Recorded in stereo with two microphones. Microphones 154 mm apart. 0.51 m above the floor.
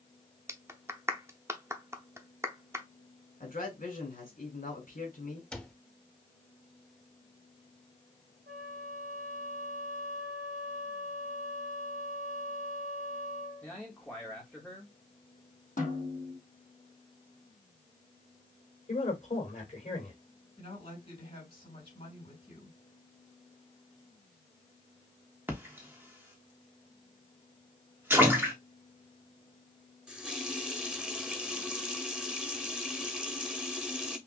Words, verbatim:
A dread vision has even now appeared to me. May I inquire after her? He wrote a poem after hearing it. You're not likely to have so much money with you.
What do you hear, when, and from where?
0.5 s a clap: 15° right (ahead or behind), 0.7 m
3.4 s a man speaking: 65° left (ahead or behind), 2.5 m
5.5 s a cupboard door: 5° left (ahead or behind), 0.7 m
8.5 s a flute: 75° right (ahead or behind), 1.5 m
13.6 s a man speaking: 10° left (ahead or behind), 1.4 m
15.8 s a snare drum: 60° left (ahead or behind), 3 m
18.9 s a man speaking: 45° left (ahead or behind), 3.5 m
20.6 s a woman speaking: 40° left (ahead or behind), 3.5 m
25.5 s a splash: 15° right (ahead or behind), 1.3 m
30.1 s a running tap: 5° right (ahead or behind), 0.9 m